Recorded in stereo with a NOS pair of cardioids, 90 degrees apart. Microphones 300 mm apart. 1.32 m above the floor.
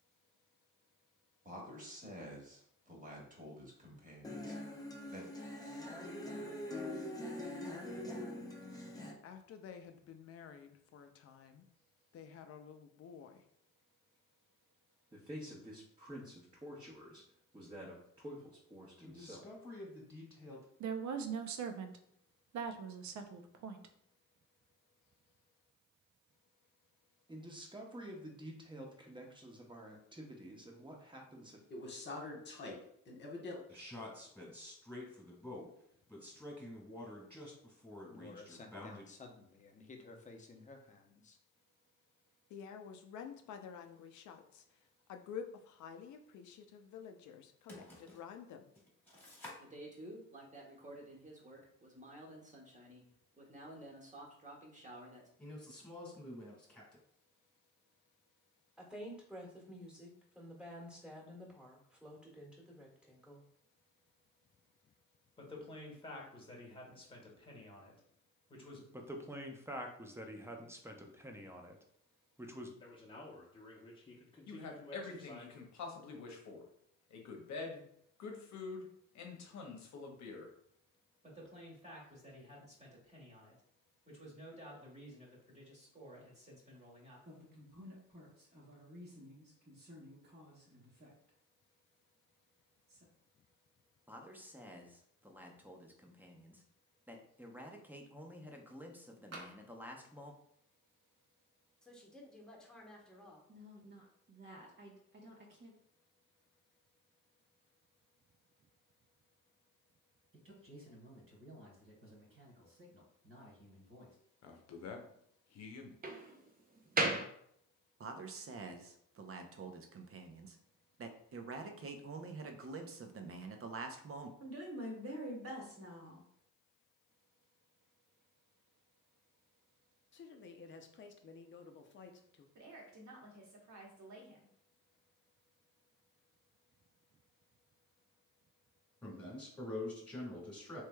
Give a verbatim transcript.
Father says, the lad told his companions, that after they had been married for a time, they had a little boy. The face of this prince of torturers was that of Teufelsbürst himself. The discovery of the detailed... There was no servant. That was a settled point. In discovery of the detailed connections of our activities and what happens if... It was soldered tight, and evidently... The shot sped straight for the boat, but striking the water just before it reached her boundary... suddenly and hid her face in her hands. The air was rent by their angry shots. A group of highly appreciative villagers collected round them. The day, too, like that recorded in his work, was mild and sunshiny, with now and then a soft dropping shower that... He knows the smallest movement of his captain. A faint breath of music from the bandstand in the park floated into the rectangle. But the plain fact was that he hadn't spent a penny on it, which was... But the plain fact was that he hadn't spent a penny on it, which was... There was an hour during which he could continue to exercise. You have everything you can possibly wish for. A good bed, good food, and tons full of beer. But the plain fact was that he hadn't spent a penny on it, which was no doubt the reason of the prodigious score it had since been rolling up. Of the component parts of our reasonings concerning cause and effect. So. Father says, the lad told his companions, that Eradicate only had a glimpse of the man at the last moment. So she didn't do much harm after all. No, not that. I, I don't, I can't... It took Jason a moment to realize that it was a mechanical signal, not a human voice. After that, he and... Father says, the lad told his companions, that Eradicate only had a glimpse of the man at the last moment. I'm doing my very best now. Certainly, it has placed many notable flights to... But Eric did not let his surprise delay him. From thence arose general distress.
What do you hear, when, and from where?
1.4 s a man speaking: 25° right, 1.2 m
4.2 s a guitar: 10° left, 0.6 m
9.2 s a woman speaking: 50° left, 0.5 m
15.1 s a man speaking: 15° right, 0.9 m
19.0 s a man speaking: 5° right, 1.5 m
20.8 s a woman speaking: 65° right, 0.5 m
27.3 s a man speaking: 15° right, 0.8 m
31.7 s a man speaking: 35° left, 1.1 m
33.7 s a man speaking: straight ahead, 1.6 m
38.0 s a man speaking: 25° left, 0.6 m
42.5 s a woman speaking: 70° left, 0.6 m
47.7 s a drawer: 5° left, 1.4 m
49.6 s a man speaking: 25° right, 1.1 m
55.4 s a man speaking: 5° left, 1.6 m
58.8 s a woman speaking: 5° right, 1.2 m
65.4 s a man speaking: 20° left, 1.2 m
68.9 s a man speaking: 10° right, 0.6 m
72.8 s a man speaking: 15° left, 0.7 m
74.5 s a man speaking: 65° left, 1.0 m
81.2 s a man speaking: 20° right, 1.2 m
87.2 s a man speaking: 30° right, 1.0 m
94.1 s a man speaking: 5° right, 0.7 m
99.3 s tapping: 50° right, 0.9 m
101.8 s a woman speaking: 5° left, 1.0 m
103.5 s a woman speaking: 35° right, 0.7 m
110.3 s a man speaking: 45° right, 1.4 m
114.4 s a man speaking: 55° left, 0.8 m
116.0 s a door slam: 30° right, 0.5 m
118.0 s a man speaking: 45° right, 0.6 m
124.4 s a woman speaking: 50° right, 1.3 m
130.1 s a man speaking: 40° left, 0.6 m
132.6 s a woman speaking: 65° right, 1.2 m
139.0 s a man speaking: 5° left, 1.6 m